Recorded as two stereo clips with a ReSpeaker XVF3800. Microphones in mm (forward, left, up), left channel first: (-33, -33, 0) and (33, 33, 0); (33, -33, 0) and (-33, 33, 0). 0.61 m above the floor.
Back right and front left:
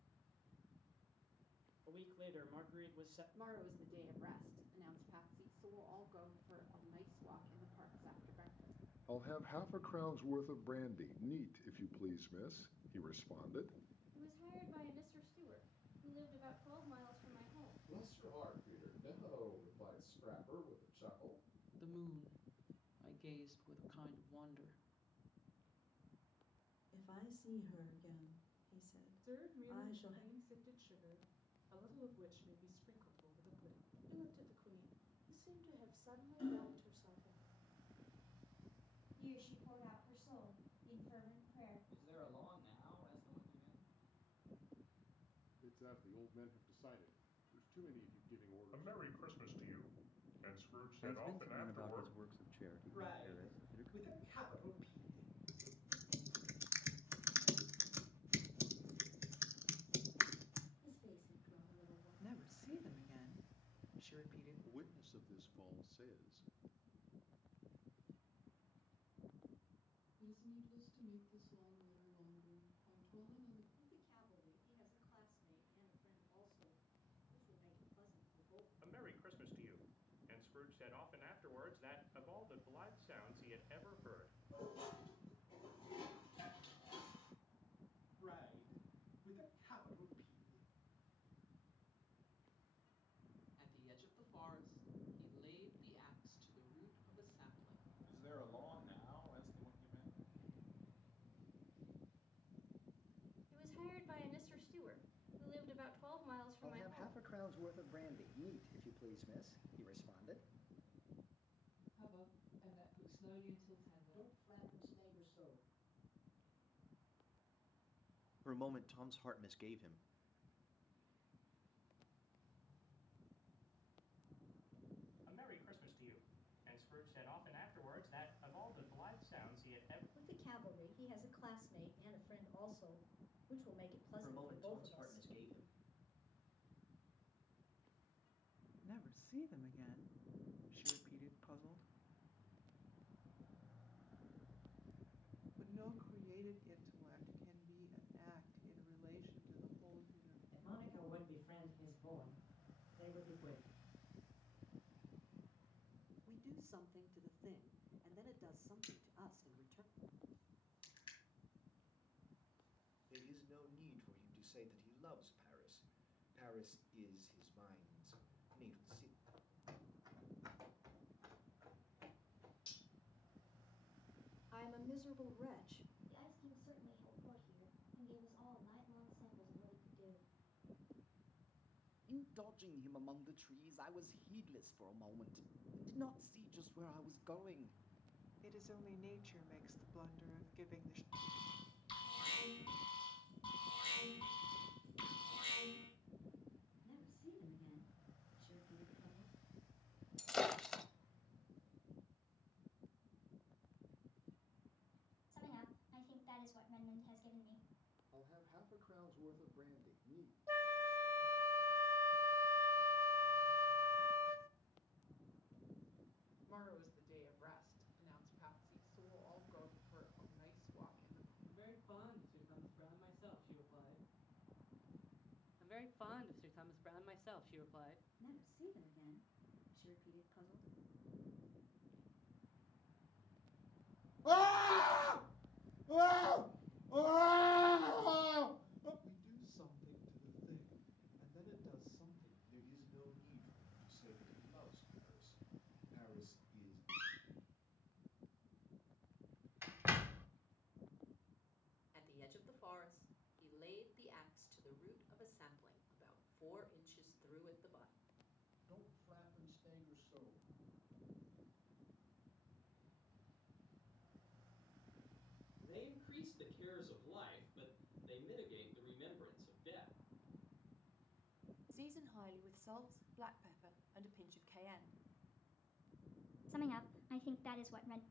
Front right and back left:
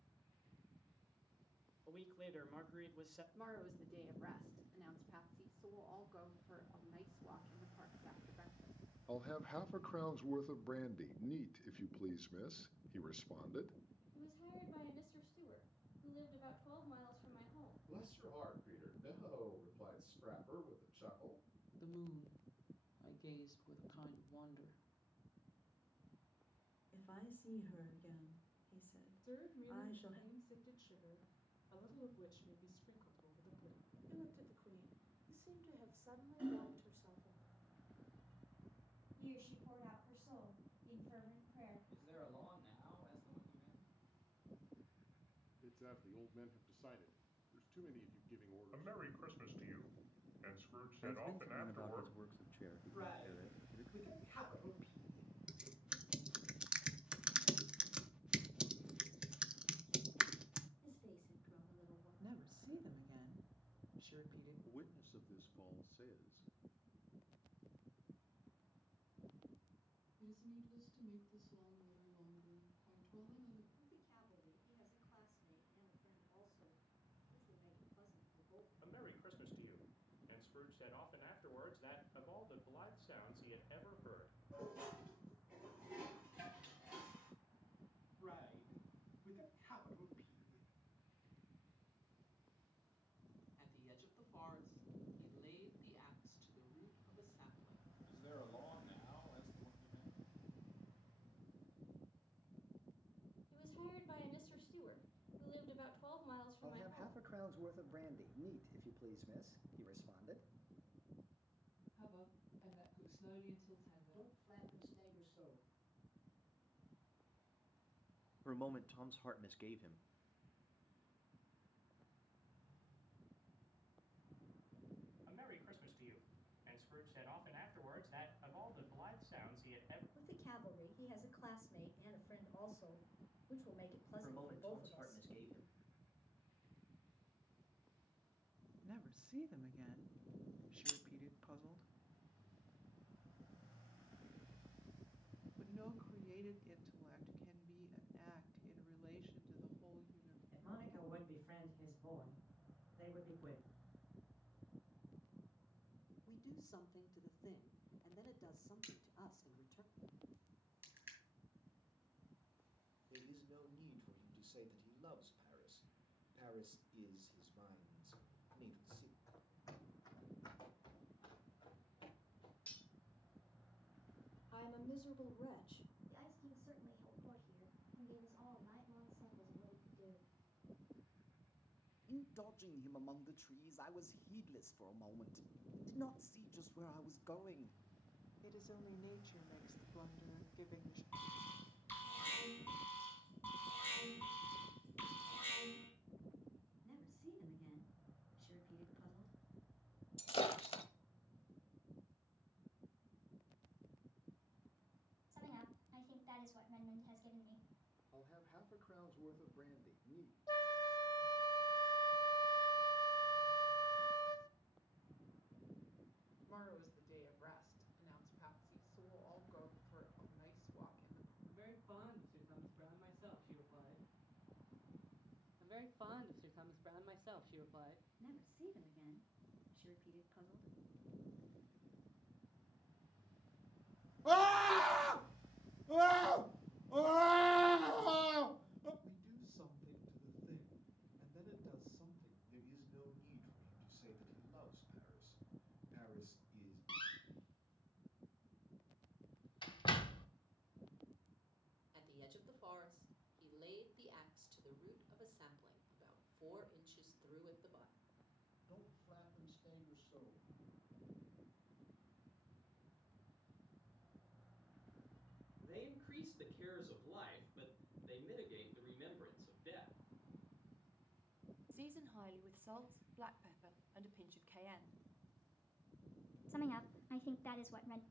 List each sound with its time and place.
1.9 s a man speaking: 50° left, 1.8 m
3.3 s a woman speaking: 50° left, 1.2 m
9.1 s a man speaking: 110° right, 0.6 m
14.1 s a woman speaking: straight ahead, 3 m
17.9 s a man speaking: 140° right, 6 m
21.8 s a woman speaking: 50° right, 1.4 m
26.9 s a woman speaking: 110° right, 2 m
29.2 s a woman speaking: 5° right, 4 m
34.1 s a woman speaking: 75° left, 2 m
36.4 s hammering: 150° right, 3.5 m
39.2 s a woman speaking: 160° right, 4.5 m
41.9 s a man speaking: 130° right, 4 m
45.6 s a man speaking: 125° right, 0.8 m
48.7 s a man speaking: 155° right, 2 m
51.0 s a man speaking: 85° right, 0.6 m
52.9 s a man speaking: 110° right, 5 m
55.5 s typing on a keyboard: 65° left, 0.5 m
60.8 s a woman speaking: 120° right, 5.5 m
62.2 s a woman speaking: 135° left, 1.5 m
64.7 s a man speaking: 40° right, 0.9 m
70.2 s a woman speaking: 130° right, 5.5 m
73.8 s a woman speaking: 105° right, 4 m
78.8 s a man speaking: 25° right, 1.9 m
84.5 s dishes clattering: 145° right, 7 m
88.2 s a man speaking: 115° right, 4.5 m
93.6 s a woman speaking: 110° right, 4.5 m
98.1 s a man speaking: 80° right, 3 m
103.5 s a woman speaking: 35° right, 2.5 m
106.6 s a man speaking: 145° left, 0.8 m
112.0 s a woman speaking: 110° right, 5 m
114.1 s a man speaking: 130° right, 5 m
118.5 s a man speaking: 60° right, 0.6 m
125.3 s a man speaking: 175° right, 4 m
130.2 s a woman speaking: 100° right, 2.5 m
134.2 s a man speaking: 115° right, 4 m
138.8 s a woman speaking: 160° right, 0.8 m
140.8 s scissors: 35° left, 0.7 m
145.6 s a woman speaking: 55° left, 1.3 m
150.5 s a man speaking: 150° right, 6.5 m
156.3 s a man speaking: 10° right, 1.5 m
158.8 s a crack: 160° right, 3 m
163.1 s a man speaking: 125° left, 1.4 m
168.1 s running footsteps: 30° left, 2 m; by 172.6 s 20° right, 3.5 m
172.7 s cutlery clinking: 120° right, 1.4 m
174.5 s a woman speaking: 50° right, 2.5 m
176.1 s a woman speaking: 165° right, 6.5 m
182.1 s a man speaking: 15° right, 0.6 m
188.4 s a woman speaking: 50° right, 0.9 m
191.1 s an alarm: 115° right, 5.5 m
196.8 s a woman speaking: 135° right, 5.5 m
200.2 s breaking glass: 50° right, 0.8 m
205.3 s a woman speaking: 175° right, 4.5 m
208.1 s a man speaking: 30° left, 1.0 m
210.5 s a flute: 10° right, 0.6 m
216.4 s a woman speaking: 95° right, 2.5 m
221.4 s a man speaking: 155° right, 5.5 m
225.6 s a man speaking: 145° left, 0.9 m
228.2 s a woman speaking: 155° right, 1.4 m
234.2 s a scream: 135° right, 1.7 m
239.0 s a man speaking: 165° right, 3 m
242.5 s a man speaking: 160° right, 4 m
246.9 s a door slam: 20° right, 0.8 m
251.9 s a woman speaking: 160° left, 2 m
258.7 s a man speaking: 5° right, 4 m
265.6 s a man speaking: 155° right, 6.5 m
271.7 s a woman speaking: 85° left, 0.8 m
276.5 s a woman speaking: 80° right, 0.6 m